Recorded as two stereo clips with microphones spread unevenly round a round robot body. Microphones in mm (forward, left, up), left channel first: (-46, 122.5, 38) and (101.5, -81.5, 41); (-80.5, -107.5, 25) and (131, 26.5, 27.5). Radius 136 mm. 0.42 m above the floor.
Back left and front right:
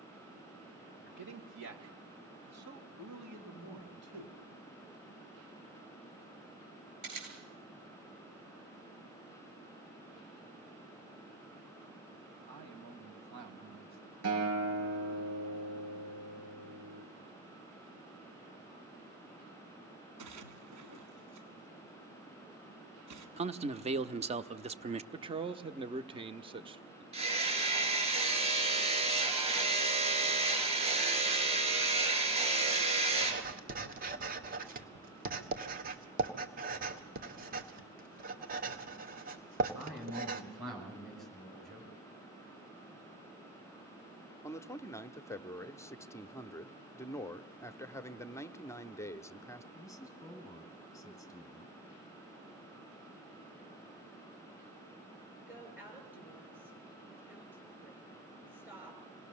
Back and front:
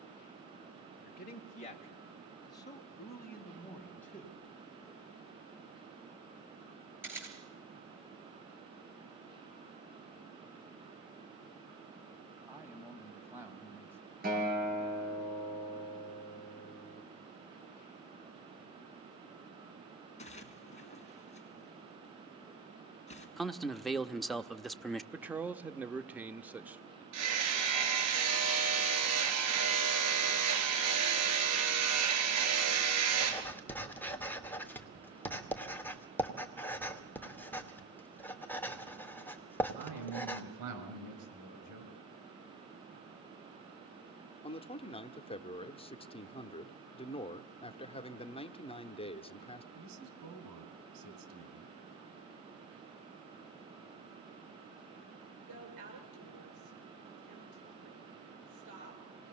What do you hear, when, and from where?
1.0 s a man speaking: 100° right, 1.4 m; by 4.4 s 60° right, 3.5 m
7.0 s a camera shutter: 50° right, 9 m
12.5 s a man speaking: 50° right, 3 m
14.2 s a guitar: 25° right, 6 m
20.2 s a splash: 85° right, 2 m
23.4 s a man speaking: 60° right, 0.8 m
25.1 s a man speaking: 40° right, 0.8 m
27.1 s hammering: 15° left, 4 m
33.2 s writing: 70° right, 1.6 m
39.8 s a man speaking: 35° left, 7 m
44.4 s a man speaking: 170° right, 0.7 m
49.7 s a man speaking: 50° left, 3.5 m
55.5 s a woman speaking: 30° left, 8 m